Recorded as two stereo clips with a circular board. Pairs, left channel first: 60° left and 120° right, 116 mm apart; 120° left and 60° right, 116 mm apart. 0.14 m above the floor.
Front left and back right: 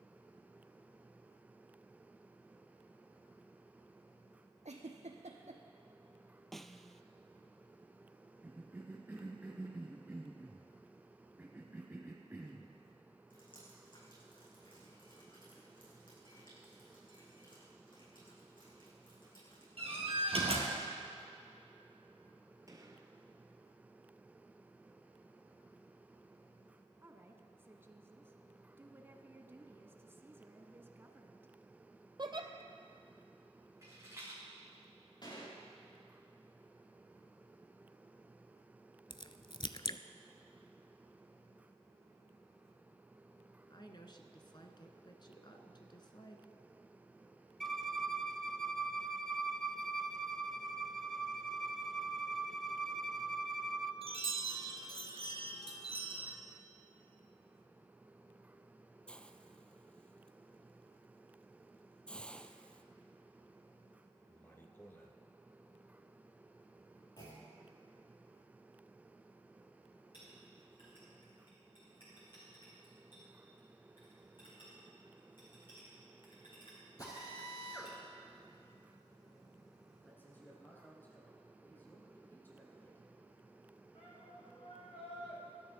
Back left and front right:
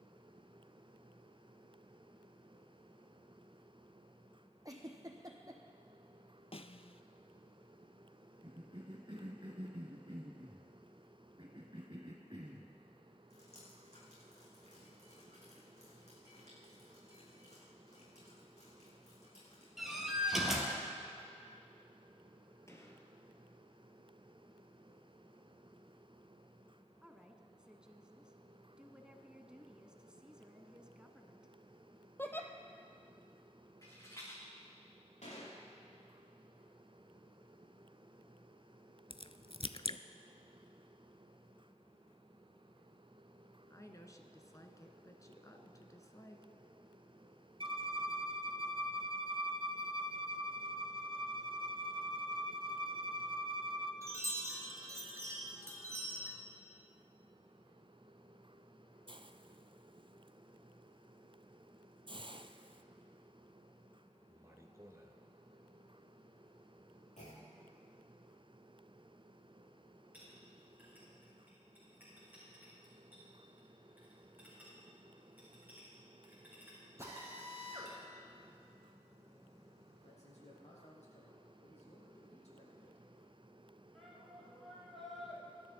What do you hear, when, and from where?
4.7 s a giggle: 120° right, 1.7 m
6.5 s a snare drum: 150° left, 0.6 m
8.4 s a cough: 50° right, 1.9 m
13.3 s dripping: 105° left, 6 m
19.8 s a door slam: 145° right, 3 m
22.7 s a gunshot: 175° right, 1.8 m
27.0 s a woman speaking: 125° right, 1.0 m
32.2 s a giggle: 170° right, 1.2 m
33.8 s a rattle: straight behind, 6.5 m
35.2 s a gunshot: 110° left, 7 m
39.1 s a crack: 95° left, 0.6 m
43.7 s a woman speaking: 75° left, 1.4 m
47.6 s a violin: 25° right, 0.8 m
54.0 s a chime: 120° right, 2 m
59.1 s a hiss: 20° right, 0.6 m
64.3 s a man speaking: 5° right, 1.7 m
67.2 s a clunk: 110° left, 6 m
70.1 s a clink: 15° left, 6.5 m
77.0 s a drill: 5° left, 4 m
80.0 s a man speaking: 130° left, 5 m
83.9 s a shout: 35° left, 5.5 m